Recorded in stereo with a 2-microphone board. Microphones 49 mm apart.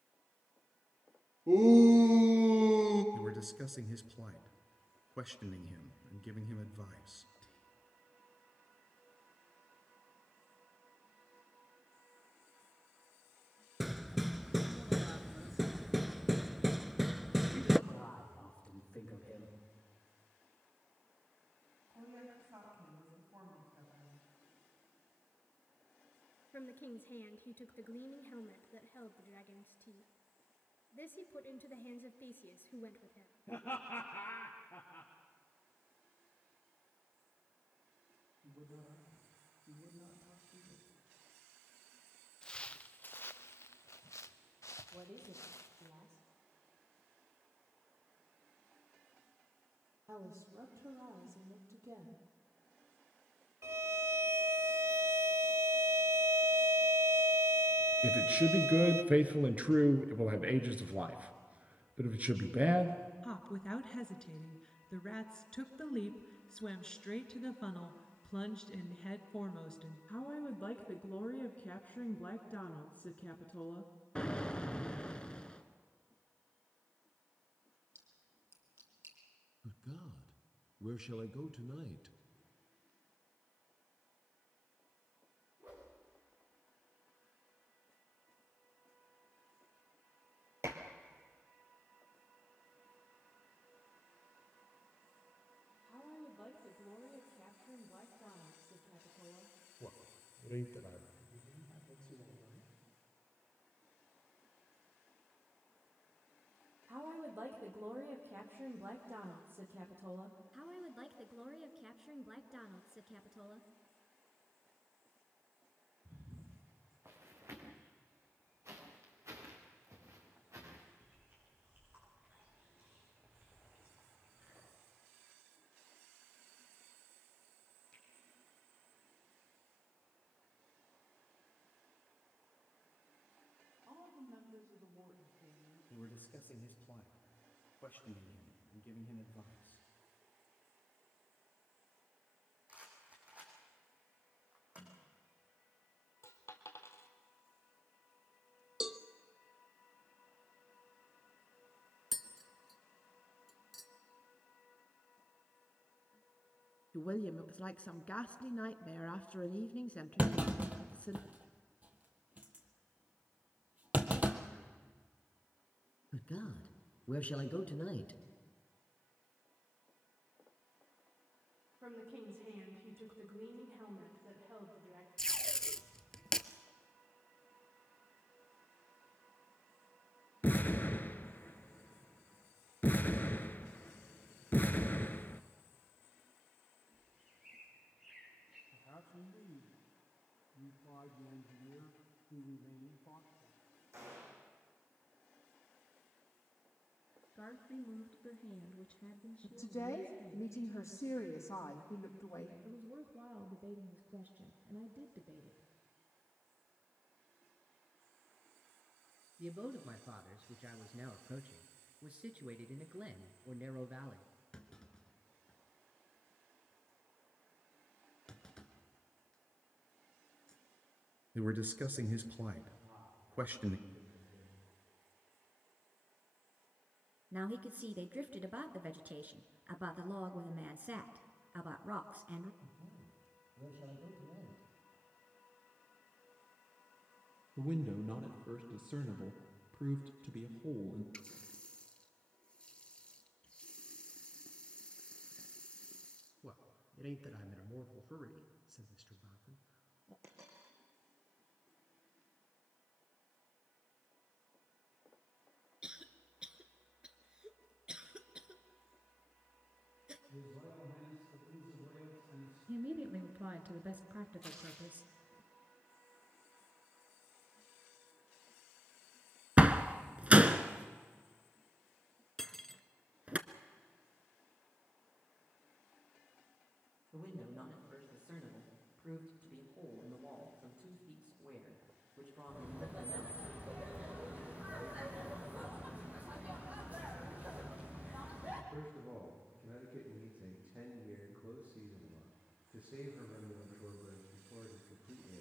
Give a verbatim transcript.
They were discussing his plight, questioning him, and giving him advice. From the king's hand he took the gleaming helmet that held the dragon's teeth. This he put into the hands of Theseus, who went with him. He would not, he would not touch you. What is it? He asked. Alice rubbed her eyes and looked again. If it should be good, faithful, and true, it will have ages of life. But if it should be bad... Hop, without hesitating, the rats took the leap, swam straight to the funnel, plunged in head foremost. And how I would like the glory of capturing Black Donald, said Capitola. Good God, where shall I go tonight? What ain't that I How I would like the glory of capturing Black Donald, said Capitola. How I would like the glory of capturing Black Donald, said Capitola. They were discussing his plight, questioning him, and giving him advice. To William, it was like some ghastly nightmare after an evening's entertainment at the Good God, where shall I go tonight? From the king's hand he took the gleaming helmet that held the dragon. Perhaps indeed, replied the engineer, who remained thoughtful. Garth removed the hand which had been shielded. Today, meeting her serious eye, he looked away. It was worthwhile debating this question, and I did debate it. The abode of my fathers, which I was now approaching, was situated in a glen or narrow valley. They were discussing his plight, questioning. Now he could see they drifted about the vegetation, about the log where the man sat, about rocks and... Where shall I go tonight? The window, not at first discernible, proved to be a hole in... Well, it ain't that I'm in a mortal hurry, said Mister Boffin. He immediately replied to the best practical purpose. The window, not at first discernible, proved to be a hole in the wall some two feet square, which brought him the First of all, Connecticut needs a ten-year closed season law to save her remnant of shorebirds before it is completely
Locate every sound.
1.5 s a shout: 60° right (ahead or behind), 2.5 m; by 3.0 s centre (ahead or behind), 1.6 m
3.1 s a man speaking: 5° right (ahead or behind), 1.3 m
7.4 s whispering: 15° left (ahead or behind), 1.3 m
13.8 s hammering: 5° right (ahead or behind), 0.6 m
17.9 s a man speaking: 20° left (ahead or behind), 7.5 m
21.9 s a woman speaking: 60° right (ahead or behind), 8 m
26.5 s a woman speaking: 45° left (ahead or behind), 1.7 m
33.5 s laughter: 45° left (ahead or behind), 2.5 m
38.4 s a man speaking: 65° right (ahead or behind), 6.5 m
42.4 s footsteps: 15° left (ahead or behind), 1.0 m; by 45.9 s 75° left (ahead or behind), 2 m
44.9 s a woman speaking: 70° right (ahead or behind), 5 m
50.1 s a woman speaking: 65° right (ahead or behind), 4 m
53.6 s a violin: 65° right (ahead or behind), 0.8 m
58.0 s a man speaking: 30° right (ahead or behind), 1.7 m
63.2 s a woman speaking: 15° left (ahead or behind), 1.9 m
70.1 s a woman speaking: 30° left (ahead or behind), 1.6 m
74.2 s an explosion: 20° left (ahead or behind), 1.4 m
78.0 s a splash: 60° right (ahead or behind), 3 m
79.6 s a man speaking: 10° right (ahead or behind), 1.2 m
85.6 s a whoosh: 65° right (ahead or behind), 8 m
90.6 s dishes clattering: 65° right (ahead or behind), 2.5 m
95.9 s a woman speaking: 5° right (ahead or behind), 4 m
99.8 s a man speaking: 60° left (ahead or behind), 3 m
101.1 s a man speaking: 15° left (ahead or behind), 7.5 m
106.9 s a woman speaking: 50° right (ahead or behind), 4.5 m
110.5 s a woman speaking: 10° right (ahead or behind), 1.5 m
116.0 s footsteps: 50° right (ahead or behind), 4.5 m; by 120.8 s 80° right, 7.5 m
121.0 s chewing: 40° right (ahead or behind), 10 m
127.9 s a finger snap: 10° left (ahead or behind), 5 m
133.9 s a woman speaking: 75° right (ahead or behind), 6 m
135.9 s a man speaking: 35° left (ahead or behind), 3.5 m
142.7 s a rattle: 30° right (ahead or behind), 5 m
146.2 s a dropped coin: 65° left (ahead or behind), 1.8 m
148.8 s a cowbell: 10° right (ahead or behind), 0.9 m
152.1 s tapping: centre (ahead or behind), 1.5 m
156.9 s a woman speaking: 25° left (ahead or behind), 1.1 m
160.2 s a clunk: 30° right (ahead or behind), 1.5 m
166.1 s a man speaking: 30° left (ahead or behind), 1.7 m
171.8 s a woman speaking: 55° right (ahead or behind), 7 m
175.2 s tape being pulled: 15° left (ahead or behind), 0.7 m
180.4 s an explosion: 40° left (ahead or behind), 0.8 m
186.9 s a bird: 15° right (ahead or behind), 7.5 m
188.7 s a man speaking: 60° left (ahead or behind), 4 m
193.9 s a gunshot: 75° right (ahead or behind), 7 m
197.3 s a woman speaking: 20° left (ahead or behind), 1.7 m
199.4 s a woman speaking: 70° left (ahead or behind), 4.5 m
202.6 s a woman speaking: 40° right (ahead or behind), 1.8 m
209.4 s a man speaking: 30° right (ahead or behind), 1.3 m
214.5 s a clunk: 15° left (ahead or behind), 1.9 m
221.3 s a man speaking: 40° right (ahead or behind), 1.3 m
222.8 s a man speaking: 80° right, 8.5 m
227.3 s a woman speaking: 35° right (ahead or behind), 1.4 m
232.6 s a man speaking: 45° right (ahead or behind), 4 m
237.6 s a man speaking: 35° right (ahead or behind), 2.0 m
241.1 s a running tap: 25° left (ahead or behind), 1.4 m
246.4 s a man speaking: 10° right (ahead or behind), 1.5 m
250.2 s a dropped coin: 70° right (ahead or behind), 3.5 m
255.8 s a cough: 20° right (ahead or behind), 1.4 m
260.3 s a man speaking: 40° right (ahead or behind), 9.5 m
262.7 s a woman speaking: 35° right (ahead or behind), 2.0 m
264.4 s crumpling: 5° left (ahead or behind), 9.5 m
269.6 s a door slam: 30° right (ahead or behind), 0.9 m
272.4 s cutlery clinking: 10° left (ahead or behind), 0.9 m
277.1 s a man speaking: 25° right (ahead or behind), 7.5 m
282.5 s laughter: 35° right (ahead or behind), 5.5 m
288.7 s a man speaking: 30° right (ahead or behind), 6 m